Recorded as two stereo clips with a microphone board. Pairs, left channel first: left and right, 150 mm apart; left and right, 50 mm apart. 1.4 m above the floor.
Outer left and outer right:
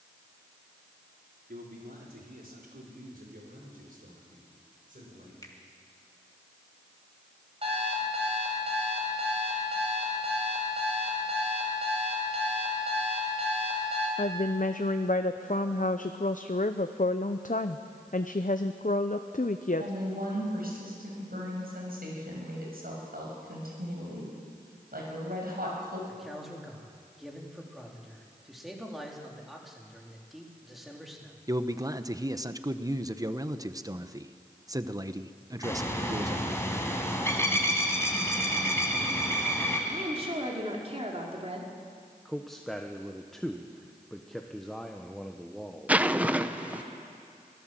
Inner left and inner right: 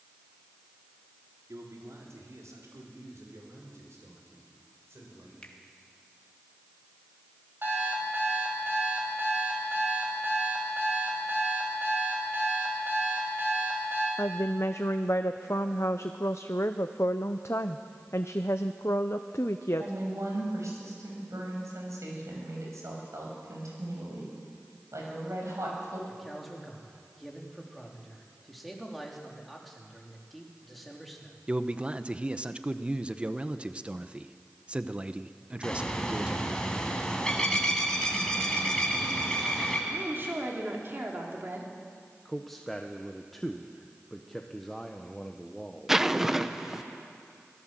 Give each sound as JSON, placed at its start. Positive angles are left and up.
{"t": 1.5, "sound": "a man speaking", "side_deg": -80, "distance_m": 4.0}
{"t": 5.4, "sound": "a finger snap", "side_deg": 25, "distance_m": 2.0}
{"t": 7.6, "sound": "an alarm clock", "side_deg": -40, "distance_m": 5.5}
{"t": 14.2, "sound": "a woman speaking", "side_deg": 60, "distance_m": 0.7}
{"t": 19.8, "sound": "a woman speaking", "side_deg": -85, "distance_m": 6.5}
{"t": 26.1, "sound": "a man speaking", "side_deg": 0, "distance_m": 3.0}
{"t": 31.5, "sound": "a man speaking", "side_deg": -25, "distance_m": 0.8}
{"t": 35.6, "sound": "a bird", "side_deg": 20, "distance_m": 3.0}
{"t": 39.9, "sound": "a woman speaking", "side_deg": -40, "distance_m": 3.5}
{"t": 42.2, "sound": "a man speaking", "side_deg": 0, "distance_m": 1.1}
{"t": 45.9, "sound": "a zipper", "side_deg": -10, "distance_m": 0.7}